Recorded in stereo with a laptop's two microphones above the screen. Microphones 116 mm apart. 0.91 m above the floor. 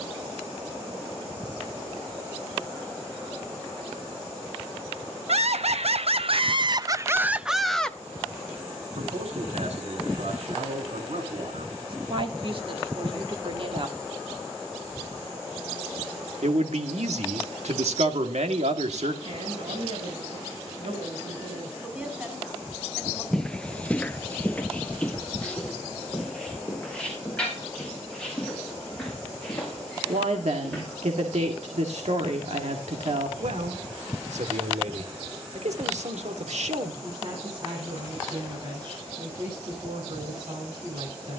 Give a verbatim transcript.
Quite useless for you to bring it up. It would be easy to discover many other circuits. Why then give a date to this story I have to tell? Well, said the young lady, I guess there's some sort of show. He sat beside her on the piano bench and placed before her the songs he liked best.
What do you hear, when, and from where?
5.3 s laughter: 65° right (ahead or behind), 1.1 m; by 8.0 s 10° left (ahead or behind), 0.9 m
8.9 s a man speaking: 65° right (ahead or behind), 9.5 m
11.8 s a woman speaking: 50° right (ahead or behind), 2 m
16.4 s a man speaking: 75° right (ahead or behind), 2 m
19.2 s a man speaking: 55° right (ahead or behind), 9.5 m
21.8 s a woman speaking: 10° right (ahead or behind), 7 m
23.3 s footsteps: 5° left (ahead or behind), 1.0 m; by 30.8 s 10° left (ahead or behind), 9 m
30.1 s a woman speaking: 70° right (ahead or behind), 1.7 m
33.4 s a man speaking: 75° right (ahead or behind), 2 m
37.0 s a woman speaking: 35° right (ahead or behind), 10 m